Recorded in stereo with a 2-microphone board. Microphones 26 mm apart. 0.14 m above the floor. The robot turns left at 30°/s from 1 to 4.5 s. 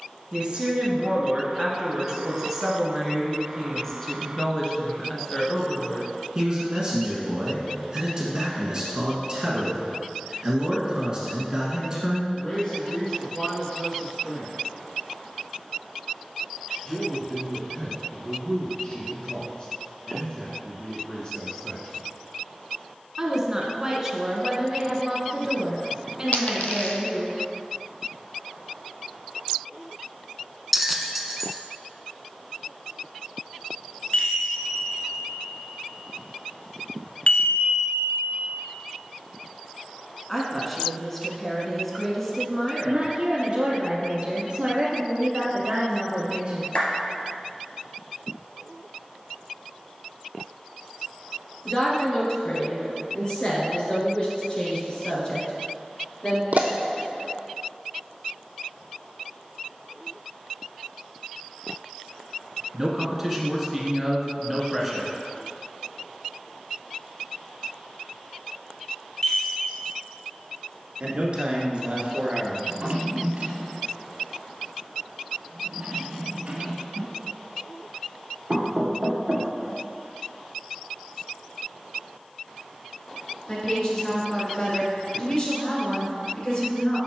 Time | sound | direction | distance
0.3 | a woman speaking | 125° right | 1.7 m
6.3 | a man speaking | 25° right (ahead or behind) | 1.5 m
12.3 | a man speaking | 30° left (ahead or behind) | 1.8 m
16.9 | a man speaking | 35° left (ahead or behind) | 1.8 m
23.2 | a woman speaking | 20° right (ahead or behind) | 1.1 m
26.3 | a dropped coin | 70° left (ahead or behind) | 0.7 m
30.7 | a bell | 10° right (ahead or behind) | 0.6 m
34.1 | a chime | 45° left (ahead or behind) | 1.2 m
40.3 | a woman speaking | 5° left (ahead or behind) | 1.2 m
42.9 | a woman speaking | 35° right (ahead or behind) | 1.3 m
46.8 | a clap | 55° left (ahead or behind) | 2 m
51.6 | a woman speaking | 35° left (ahead or behind) | 2 m
56.5 | a pop | 65° right (ahead or behind) | 1.1 m
62.7 | a man speaking | centre (ahead or behind) | 1.4 m
69.2 | a chime | 25° left (ahead or behind) | 1.4 m
71.0 | a man speaking | 45° right (ahead or behind) | 1.6 m
72.7 | a drawer | 50° right (ahead or behind) | 1.6 m
78.5 | knocking | 30° right (ahead or behind) | 1.8 m
83.5 | a woman speaking | 35° left (ahead or behind) | 2.5 m